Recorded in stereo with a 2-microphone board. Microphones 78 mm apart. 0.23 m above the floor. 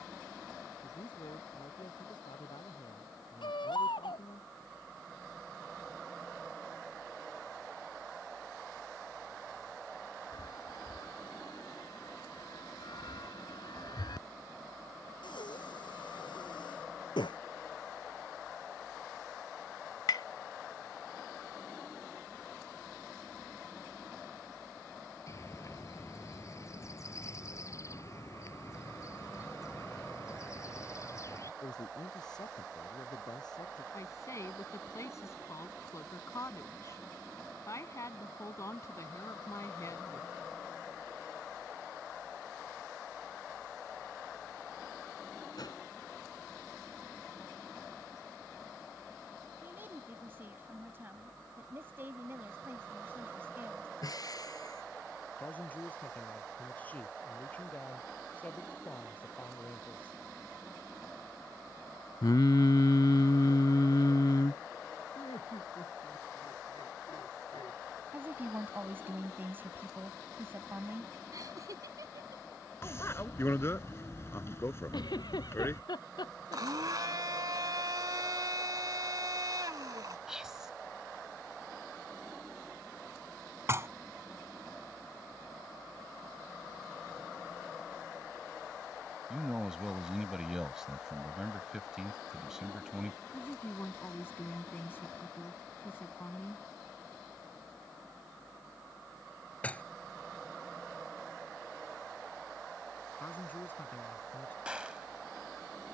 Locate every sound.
0.8 s a man speaking: 85° left
3.4 s a baby crying: 85° left
10.3 s a chime: 65° left (ahead or behind)
15.2 s breathing: 75° left (ahead or behind)
20.1 s tapping: 65° left (ahead or behind)
25.3 s a bird: 40° left (ahead or behind)
31.6 s a man speaking: 60° left (ahead or behind)
33.9 s a woman speaking: 40° left (ahead or behind)
45.5 s a pop: 60° left (ahead or behind)
49.6 s a woman speaking: 30° right (ahead or behind)
54.0 s breathing: 55° left (ahead or behind)
55.4 s a man speaking: 20° left (ahead or behind)
62.2 s singing: 60° left (ahead or behind)
65.2 s laughter: 80° left
68.1 s a woman speaking: 25° right (ahead or behind)
71.3 s laughter: 50° right (ahead or behind)
72.8 s a bicycle bell: 35° left (ahead or behind)
74.9 s a giggle: 60° left (ahead or behind)
76.5 s a blender: 55° right (ahead or behind)
80.3 s whispering: 10° right (ahead or behind)
83.7 s dishes clattering: 35° right (ahead or behind)
89.3 s a man speaking: 10° right (ahead or behind)
93.3 s a woman speaking: 25° left (ahead or behind)
99.6 s dishes clattering: 20° left (ahead or behind)
103.2 s a man speaking: 25° left (ahead or behind)
104.7 s a gunshot: 15° right (ahead or behind)